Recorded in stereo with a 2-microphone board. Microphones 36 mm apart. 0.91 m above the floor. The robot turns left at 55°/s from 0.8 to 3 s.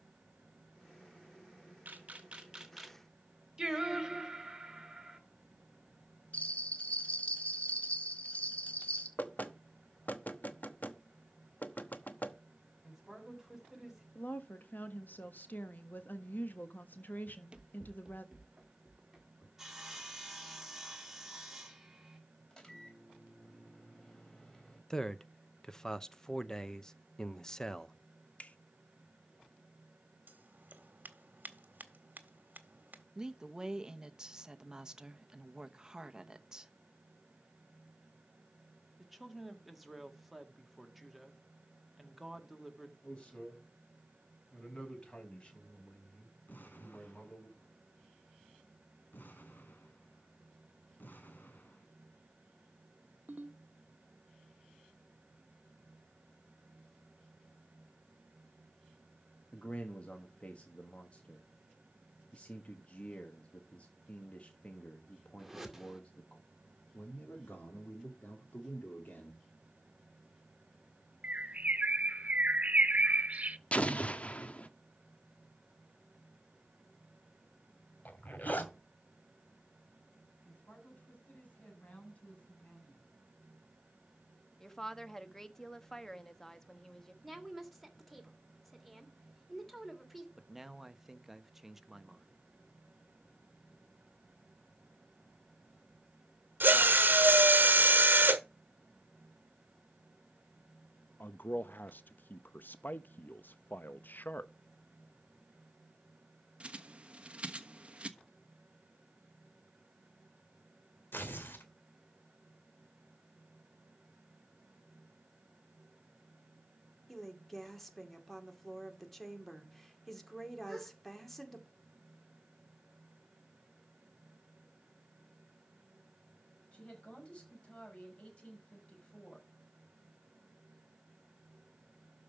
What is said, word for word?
Girl. Spargo twisted his... Lawford found himself staring with unusual concentration into the rather... Third, to fast four days in the cell. Lead the way in it, said the master, and work hard at it. The children of Israel fled before Judah, and God delivered... Oh, sir, at another time you shall know my name, and my mother will... A grin was on the face of the monster. He seemed to jeer as with his fiendish finger he pointed towards the... When they were gone, we looked out the window again. Spargo twisted his head round to his companion. Your father had a great deal of fire in his eyes when he was young. Now we must set the table, said Anne, in the tone of a priest. But now I think I've changed my mind. A girl has to keep her spike heels filed sharp. He lay gasping upon the floor of the chamber, his great eyes fastened upon... She had gone to Scutari in eighteen fifty-four.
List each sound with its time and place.
1.9 s a camera shutter: 55° right (ahead or behind), 1.9 m; by 3.0 s 5° left (ahead or behind), 1.9 m
3.6 s singing: 15° right (ahead or behind), 2 m
6.3 s a bell: 40° left (ahead or behind), 1.4 m
9.2 s knocking: 50° left (ahead or behind), 1.0 m
12.8 s a man speaking: 10° right (ahead or behind), 4.5 m
14.2 s a woman speaking: 60° left (ahead or behind), 1.4 m
17.3 s running footsteps: 30° right (ahead or behind), 1.0 m; by 19.5 s 15° right (ahead or behind), 4 m
19.6 s sawing: 10° right (ahead or behind), 3.5 m
22.5 s a microwave: 25° left (ahead or behind), 3 m
24.9 s a man speaking: 15° left (ahead or behind), 0.7 m
28.4 s a finger snap: 40° left (ahead or behind), 0.9 m
30.3 s scissors: 60° right (ahead or behind), 1.4 m
33.1 s a woman speaking: 20° right (ahead or behind), 1.0 m
39.0 s a woman speaking: 5° right (ahead or behind), 1.9 m
43.0 s a man speaking: 30° left (ahead or behind), 5 m
46.5 s an explosion: 65° left (ahead or behind), 2.5 m
53.3 s a ringtone: 60° right (ahead or behind), 0.8 m
59.5 s a man speaking: 40° left (ahead or behind), 1.3 m
65.4 s a whoosh: 5° right (ahead or behind), 2.5 m
66.9 s a man speaking: 50° left (ahead or behind), 3 m
71.2 s a bird: 45° right (ahead or behind), 0.8 m
73.7 s an explosion: 35° left (ahead or behind), 0.8 m
78.0 s a zipper: 50° left (ahead or behind), 2 m
80.5 s a man speaking: 45° left (ahead or behind), 6 m
84.6 s a woman speaking: 10° left (ahead or behind), 1.0 m
87.2 s a woman speaking: 5° left (ahead or behind), 2.5 m
90.4 s a man speaking: 10° right (ahead or behind), 0.9 m
96.6 s a drill: 65° right (ahead or behind), 1.1 m
101.2 s a man speaking: 60° left (ahead or behind), 0.6 m
106.6 s a bird: 35° right (ahead or behind), 1.1 m
111.1 s tearing paper: 80° left, 2 m
117.1 s a woman speaking: 5° left (ahead or behind), 2 m
120.7 s a gasp: 10° left (ahead or behind), 5.5 m
126.7 s a woman speaking: 35° left (ahead or behind), 5.5 m